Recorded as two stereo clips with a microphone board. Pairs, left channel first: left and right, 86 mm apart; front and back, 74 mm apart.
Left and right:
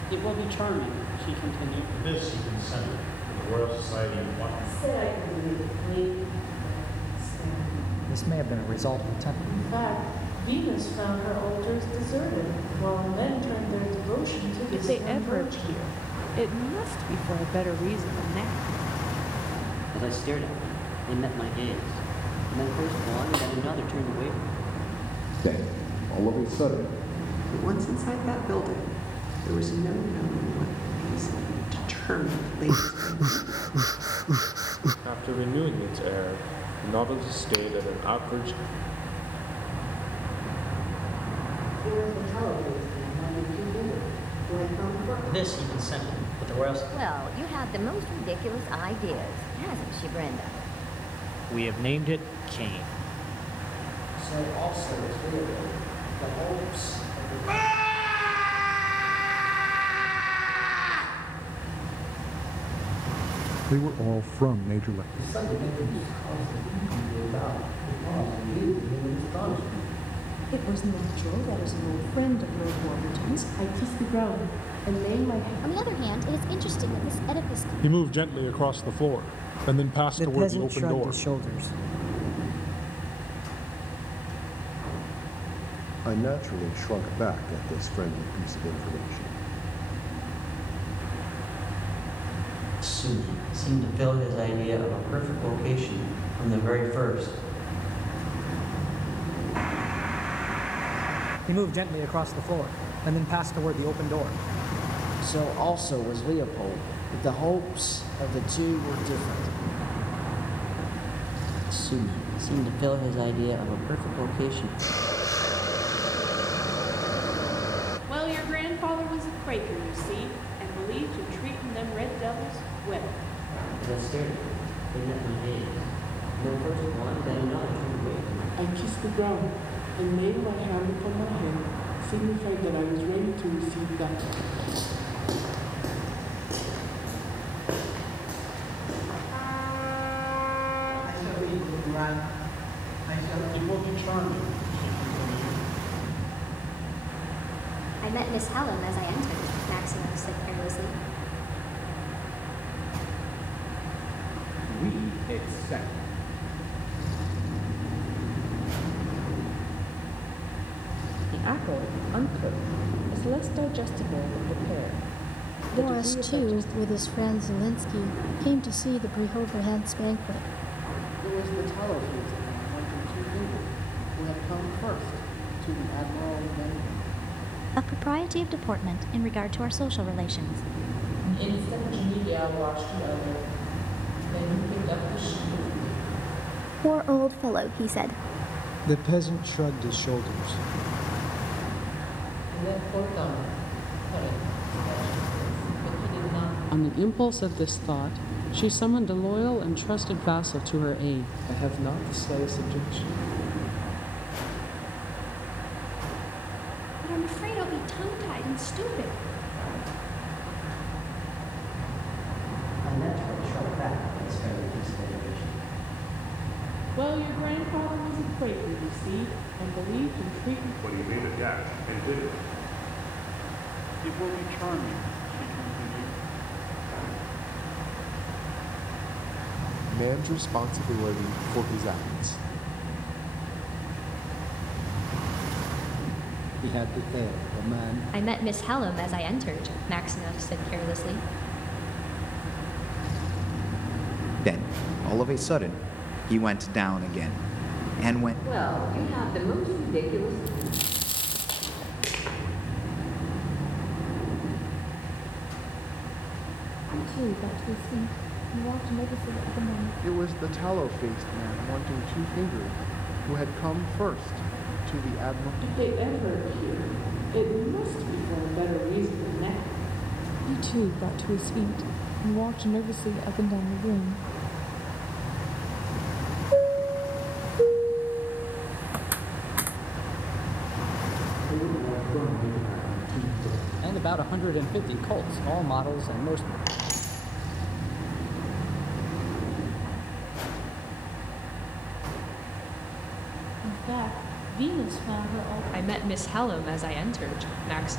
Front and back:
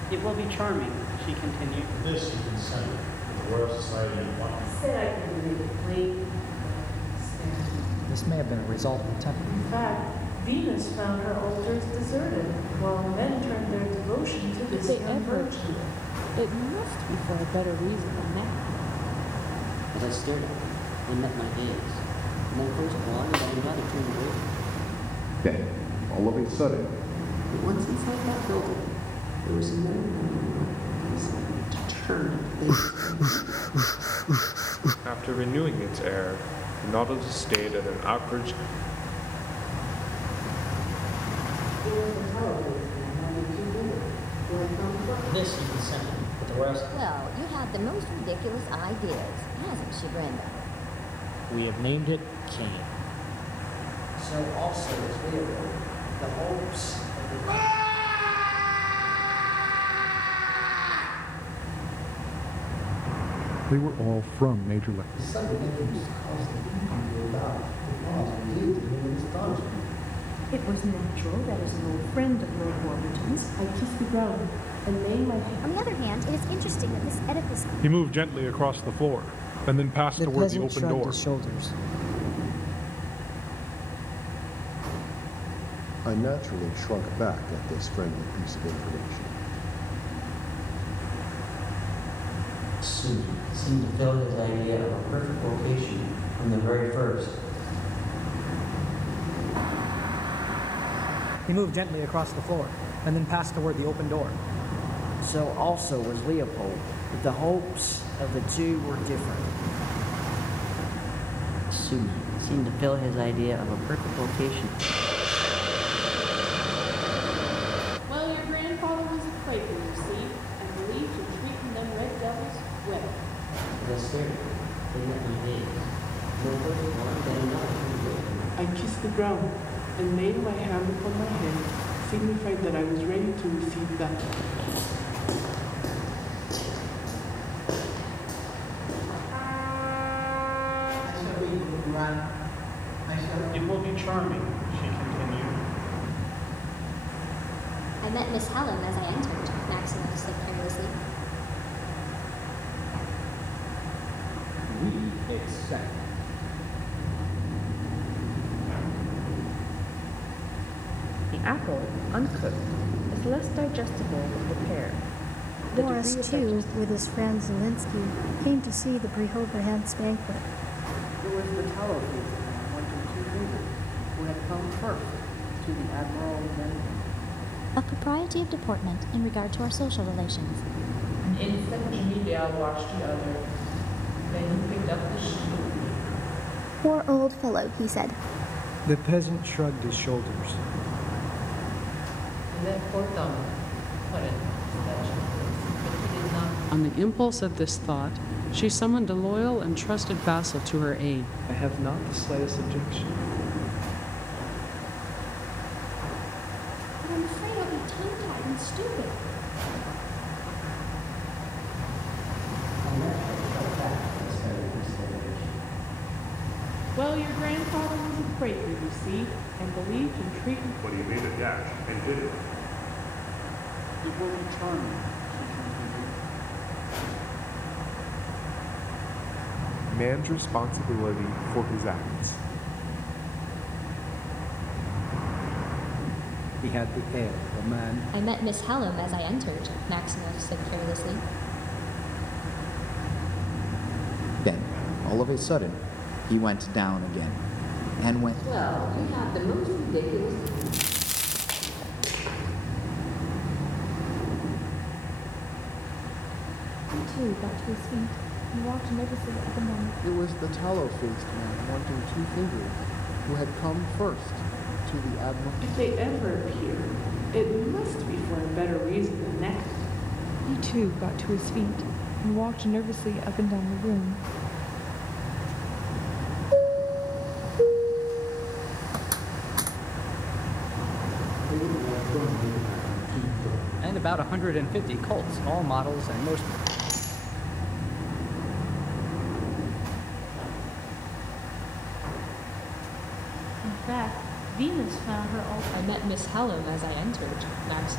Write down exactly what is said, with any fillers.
It will be charming, she continued. This you can send to the Royal Society in London. I said I could read it, please. This may have been a result of the temple. In fact, Venus found her altars deserted, while men turned their devotion to this. If they ever appear, it must be for a better reason than that. But I stared at them and met my gaze. My face wandered and another turned away. Then, all of a sudden, but once inside that building, there was no knowing what reason determined. After renewing its air, the novelist stayed at an awkward. This you can send with the Royal Society. Well, you have the most ridiculous ideas, hasn't she, Brenda? We have named it Cain. So also it's real, the hopes of the... They were all from Major League. The Sunday introduced constantly about because it is in astonishment. It was natural that as an old friend of Lord Warburton's, I kissed the ground and laid my hand. On the other hand, it is interesting that this edifice... He moved gently across the floor, and then passed the toward the open door. His shoulders. I naturally shrunk back at this friendly piece of information. Soon, it seemed to fill his idea of a perfect location from the very first. He moved gently across the floor, and then passed toward the open door. So also was Leopold, but the hopes of the two were different. Soon, it seemed to fill his idea of a perfect location. Well, your grandfather was a Quaker, you see, and believed in treating them red devils well. But I stared at them. They met my gaze. No further one, then another. I kissed the ground and laid my hand upon my head, signifying that I was ready to receive that. I shall be good, right? I shall. It will be charming, she continued. I met Miss Helen as I entered, Maximilian said carelessly. We expect. Apple, uncooked, is less digestible when prepared. Boris, too, with his friend Zelensky, came to see the Prehoverhans banquet. It was the Tallow-Foods one from two fingers who had come first to the Admiral Benjamin. A propriety of deportment in regard to our social relations. An instant Genevieve watched the other, then he picked up the shoe. Poor old fellow, he said. The peasant shrugged his shoulders. On the impulse of this thought, she summoned a loyal and trusted vassal to her aid. I have not the slightest objection. But I'm afraid I'll be tongue-tied and stupid. Well, your grandfather was a Quaker, you see, and believed in treating... But he made a dash and did it. It will be charming, man's responsibility for his acts. He had the air of a man. I met Miss Hallam as I entered, Maximov said carelessly. Then, all of a sudden, he went down again, and went... Well, you have the most ridiculous... I too got to his feet and walked nervously at the moment. It was the tallow-faced man, wanting two fingers, who had come first to the Admiral. If they ever appear, it must be for a better reason than that. He too got to his feet and walked nervously up and down the room. And about one hundred fifty Colts, all models and most... In fact, Venus found her all... I met Miss Hallam as I entered, Max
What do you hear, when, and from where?
0.1 s a man speaking: 115° left, 3 m; by 1.9 s 100° left, 4 m
1.9 s a man speaking: 160° left, 6 m
4.6 s a woman speaking: 100° left, 5.5 m
8.1 s a man speaking: 40° left, 1.4 m
9.5 s a woman speaking: 50° left, 6 m
14.7 s a woman speaking: straight behind, 1.2 m
19.9 s a man speaking: 165° left, 3 m
23.3 s a snare drum: 105° right, 3 m
25.4 s a man speaking: 105° left, 2 m
27.5 s a woman speaking: 170° left, 3.5 m
32.7 s breathing: 45° right, 0.5 m
35.0 s a man speaking: 95° right, 2 m
37.5 s a finger snap: 55° left, 0.9 m
41.8 s a man speaking: 20° right, 5.5 m
45.3 s a man speaking: 170° right, 5 m
46.9 s a woman speaking: 165° right, 1.6 m
51.5 s a man speaking: 10° left, 1.0 m
54.2 s a man speaking: 85° left, 7 m
57.5 s a scream: 175° right, 3.5 m
63.7 s a man speaking: 130° right, 0.5 m
65.1 s a man speaking: 20° left, 6.5 m
70.5 s a woman speaking: 65° left, 3 m
73.6 s a woman speaking: 145° left, 3.5 m
75.6 s a woman speaking: 55° left, 1.0 m
77.8 s a man speaking: 110° left, 0.5 m
80.2 s a man speaking: 30° right, 0.6 m
86.0 s a man speaking: 35° left, 1.5 m
92.8 s a man speaking: 5° right, 8 m
99.5 s a bird: 170° right, 1.1 m
101.5 s a man speaking: 135° right, 0.8 m
105.2 s a man speaking: 60° left, 1.6 m
111.7 s a man speaking: 110° right, 1.5 m
114.8 s a hiss: 100° left, 0.6 m
118.1 s a woman speaking: 175° left, 4 m
123.8 s a man speaking: 155° right, 5.5 m
128.6 s a woman speaking: 80° right, 4.5 m
134.2 s footsteps: 75° right, 3 m; by 139.2 s 10° right, 6 m
139.3 s a trumpet: 135° left, 5.5 m
141.1 s a man speaking: 145° right, 8 m
143.5 s a man speaking: 100° left, 6.5 m
148.0 s a woman speaking: 30° left, 3.5 m
154.7 s a man speaking: 155° left, 2 m
161.3 s a woman speaking: 105° right, 2.5 m
165.7 s a woman speaking: 125° left, 0.5 m
171.2 s a man speaking: 110° left, 3.5 m
177.8 s a woman speaking: 10° right, 0.7 m
181.2 s a woman speaking: 70° right, 8.5 m
186.8 s a woman speaking: 145° right, 0.6 m
188.9 s a man speaking: 120° left, 0.9 m
192.5 s a woman speaking: 85° left, 6 m
196.7 s a woman speaking: 90° left, 0.7 m
201.5 s a man speaking: 105° left, 1.9 m
207.0 s a woman speaking: 175° left, 3 m
212.8 s a man speaking: straight behind, 8 m
217.0 s a woman speaking: 85° right, 2 m
220.8 s a man speaking: 135° right, 4 m
224.0 s a man speaking: 160° left, 3 m
229.9 s a man speaking: 65° right, 0.9 m
236.6 s a man speaking: 65° right, 1.7 m
238.1 s a woman speaking: 170° left, 1.7 m
244.4 s a man speaking: straight ahead, 0.9 m
248.4 s a woman speaking: 15° left, 4 m
250.5 s a crack: 95° left, 1.8 m
252.0 s crushing: 160° left, 5.5 m
256.9 s a woman speaking: 90° left, 1.4 m
260.0 s a man speaking: 10° right, 1.4 m
265.6 s a woman speaking: 90° right, 5 m
270.5 s a woman speaking: 75° left, 1.0 m
276.5 s a chime: 155° right, 0.5 m
281.5 s a man speaking: 125° left, 4 m
283.8 s a man speaking: 80° left, 1.1 m
286.7 s a dropped coin: 35° left, 4.5 m
293.6 s a woman speaking: 105° right, 3 m
295.7 s a woman speaking: straight behind, 2 m